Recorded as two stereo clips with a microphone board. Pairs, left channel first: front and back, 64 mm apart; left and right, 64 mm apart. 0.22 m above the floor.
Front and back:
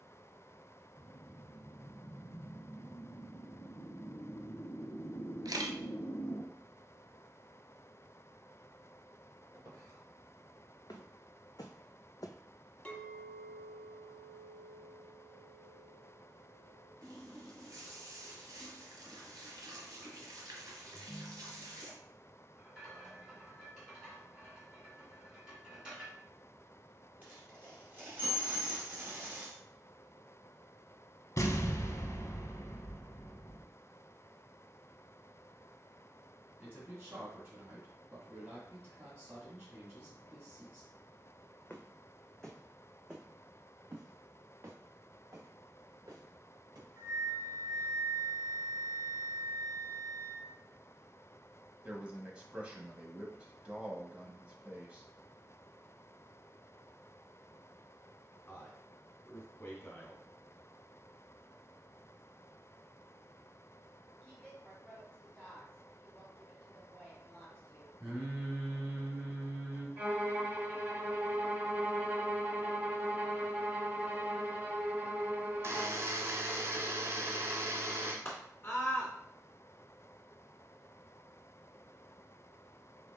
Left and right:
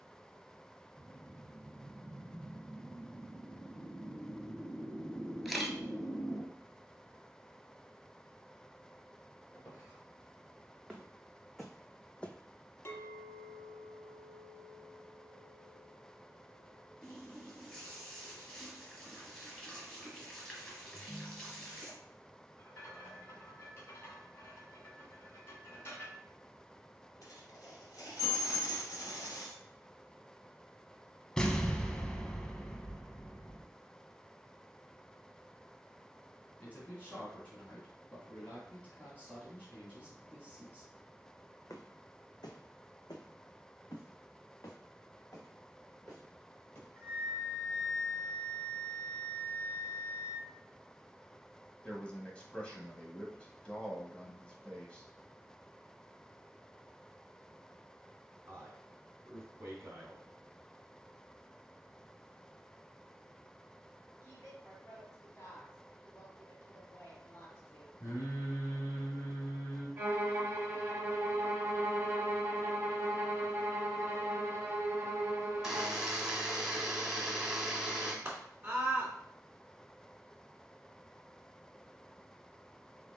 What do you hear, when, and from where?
1.0 s a whoosh: 5° left, 0.9 m
5.5 s a camera shutter: straight behind, 0.7 m
9.5 s a squeak: 145° left, 2 m
10.9 s footsteps: 5° right, 1.2 m; by 12.4 s 25° left, 0.5 m
12.8 s a clink: 60° left, 1.0 m
17.0 s a running tap: 160° left, 1.9 m
20.9 s a ringtone: 45° right, 1.5 m
22.6 s a rattle: 110° left, 2.0 m
27.2 s a dropped coin: 120° left, 1.9 m
31.4 s an explosion: 15° left, 0.5 m
36.6 s a man speaking: 135° left, 1.8 m
41.7 s footsteps: 60° left, 1.0 m; by 46.9 s 150° left, 2.5 m
47.0 s a flute: 160° left, 1.3 m
51.9 s a man speaking: 135° left, 1.0 m
58.5 s a man speaking: 55° right, 1.9 m
64.2 s a woman speaking: 80° left, 1.7 m
68.0 s singing: 105° left, 2 m
70.0 s a violin: 130° right, 1.3 m
75.6 s a buzzer: 175° right, 1.2 m
78.2 s a scream: 30° right, 1.8 m